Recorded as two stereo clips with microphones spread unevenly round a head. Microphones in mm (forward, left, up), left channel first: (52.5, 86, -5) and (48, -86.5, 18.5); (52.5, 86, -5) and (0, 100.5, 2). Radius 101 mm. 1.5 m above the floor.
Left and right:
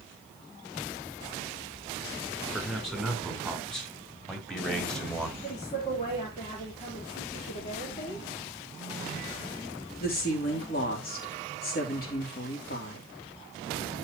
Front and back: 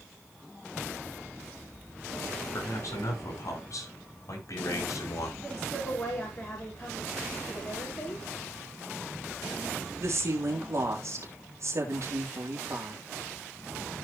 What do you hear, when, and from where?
2.5 s a man speaking: straight ahead, 5.5 m; by 5.3 s 5° left, 4 m
5.4 s a woman speaking: 35° left, 4.5 m
10.0 s a woman speaking: 135° left, 3.5 m